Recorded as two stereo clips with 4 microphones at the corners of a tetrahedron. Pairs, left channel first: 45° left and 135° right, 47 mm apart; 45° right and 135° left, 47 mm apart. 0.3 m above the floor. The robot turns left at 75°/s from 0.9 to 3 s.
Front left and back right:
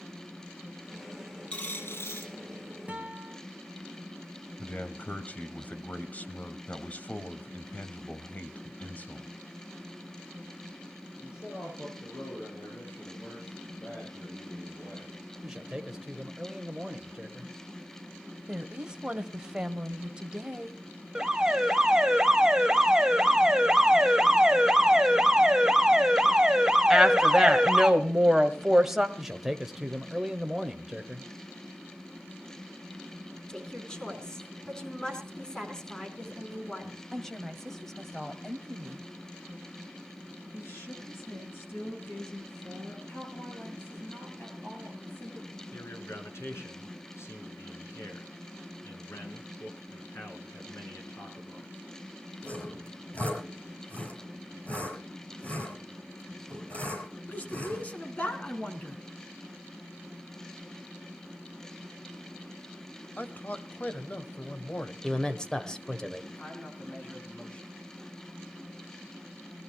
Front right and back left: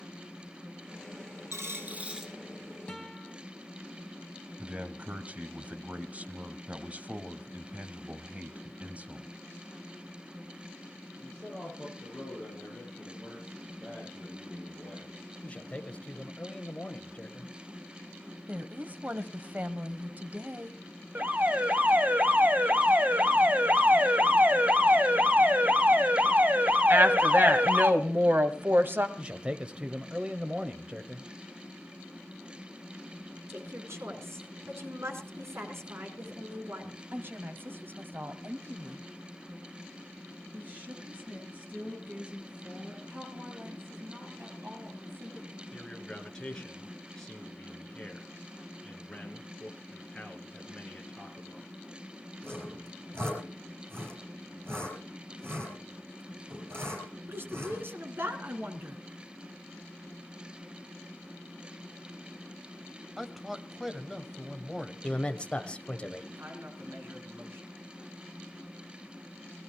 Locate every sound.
1.5 s a dropped coin: 110° left, 2.5 m; by 2.3 s 45° left, 2.5 m
2.9 s a guitar: 115° right, 1.4 m; by 3.4 s 120° right, 1.4 m
4.6 s a man speaking: 90° left, 1.3 m
11.2 s a man speaking: 30° left, 8.5 m
15.4 s a man speaking: 60° right, 1.0 m
18.5 s a woman speaking: 160° left, 1.2 m
21.1 s an alarm: 155° left, 1.4 m
26.9 s a woman speaking: 145° left, 1.5 m
29.2 s a man speaking: 150° left, 0.9 m
33.5 s a woman speaking: 115° left, 4 m
37.1 s a woman speaking: 125° left, 2 m
40.5 s a woman speaking: 80° left, 5 m
43.1 s a woman speaking: 90° left, 7.5 m
45.7 s a man speaking: 30° left, 4 m
52.4 s sawing: 100° left, 6.5 m
57.3 s a woman speaking: 100° left, 2.5 m
63.2 s a man speaking: 50° left, 1.2 m
65.0 s a man speaking: 10° right, 1.2 m
66.4 s a man speaking: 105° left, 3.5 m